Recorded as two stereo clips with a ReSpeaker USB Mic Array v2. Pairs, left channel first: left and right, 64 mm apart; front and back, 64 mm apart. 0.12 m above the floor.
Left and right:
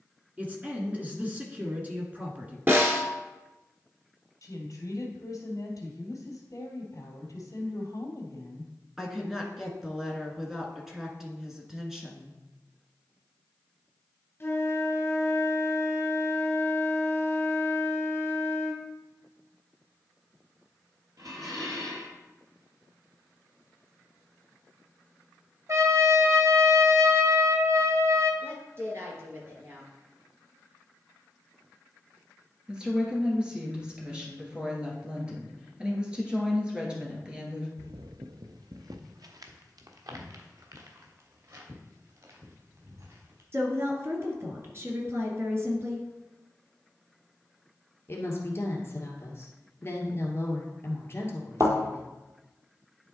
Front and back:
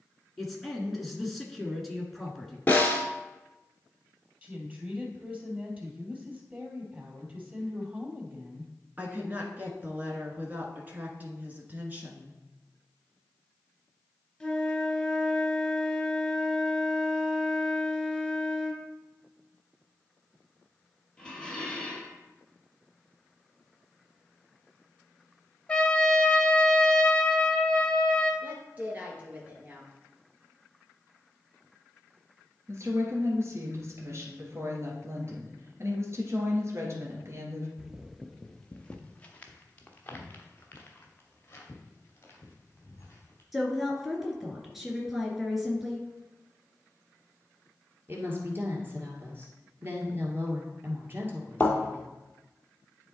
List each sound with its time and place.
0.4 s a man speaking: 85° right, 1.5 m
2.7 s a snare drum: 50° right, 1.3 m
4.4 s a woman speaking: 115° left, 2.5 m
9.0 s a woman speaking: 165° right, 1.4 m
14.4 s a flute: 75° left, 1.3 m
21.2 s dishes clattering: 75° right, 1.9 m
25.7 s a trumpet: 70° right, 0.9 m
28.4 s a woman speaking: 120° right, 2.5 m
32.7 s a woman speaking: 160° right, 2.5 m
37.8 s footsteps: 100° right, 0.6 m; by 43.4 s 55° right, 3.5 m
43.5 s a woman speaking: 95° right, 1.8 m
48.1 s a woman speaking: 135° left, 1.9 m
51.6 s a thud: 65° right, 1.8 m